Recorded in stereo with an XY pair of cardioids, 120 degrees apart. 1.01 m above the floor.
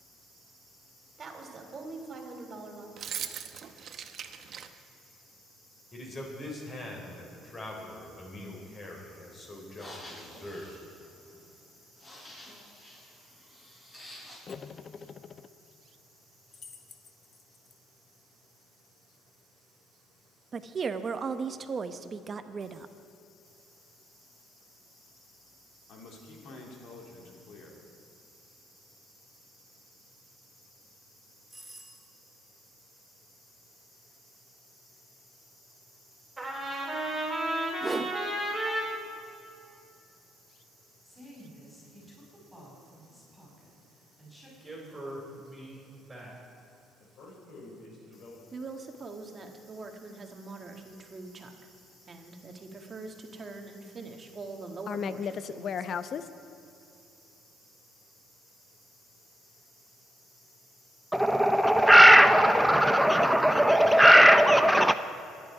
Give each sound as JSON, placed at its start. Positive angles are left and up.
{"t": 1.2, "sound": "a woman speaking", "azimuth_deg": -35, "distance_m": 3.0}
{"t": 3.0, "sound": "keys jangling", "azimuth_deg": -50, "distance_m": 0.9}
{"t": 5.9, "sound": "a man speaking", "azimuth_deg": 30, "distance_m": 4.5}
{"t": 9.8, "sound": "breathing", "azimuth_deg": 25, "distance_m": 6.0}
{"t": 14.5, "sound": "cutlery clinking", "azimuth_deg": 35, "distance_m": 0.6}
{"t": 16.5, "sound": "keys jangling", "azimuth_deg": 35, "distance_m": 1.1}
{"t": 20.5, "sound": "a woman speaking", "azimuth_deg": -35, "distance_m": 0.9}
{"t": 25.9, "sound": "a man speaking", "azimuth_deg": 65, "distance_m": 3.0}
{"t": 31.5, "sound": "a doorbell", "azimuth_deg": -10, "distance_m": 4.5}
{"t": 36.4, "sound": "a trumpet", "azimuth_deg": -15, "distance_m": 4.0}
{"t": 37.8, "sound": "a whoosh", "azimuth_deg": -20, "distance_m": 0.8}
{"t": 41.0, "sound": "a woman speaking", "azimuth_deg": 0, "distance_m": 6.0}
{"t": 44.6, "sound": "a man speaking", "azimuth_deg": -15, "distance_m": 4.0}
{"t": 47.0, "sound": "a man speaking", "azimuth_deg": 55, "distance_m": 5.5}
{"t": 48.5, "sound": "a woman speaking", "azimuth_deg": -30, "distance_m": 1.8}
{"t": 54.9, "sound": "a woman speaking", "azimuth_deg": 45, "distance_m": 0.7}
{"t": 61.1, "sound": "a bird", "azimuth_deg": 0, "distance_m": 0.6}